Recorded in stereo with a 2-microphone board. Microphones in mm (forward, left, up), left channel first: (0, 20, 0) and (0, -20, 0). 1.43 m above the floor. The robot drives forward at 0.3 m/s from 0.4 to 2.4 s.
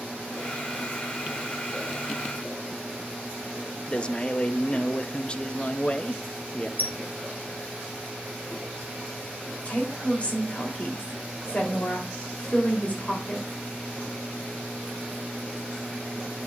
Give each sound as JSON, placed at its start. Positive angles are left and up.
{"t": 3.9, "sound": "a man speaking", "side_deg": 25, "distance_m": 0.7}
{"t": 6.8, "sound": "a squeak", "side_deg": 60, "distance_m": 3.0}
{"t": 9.7, "sound": "a woman speaking", "side_deg": 35, "distance_m": 3.0}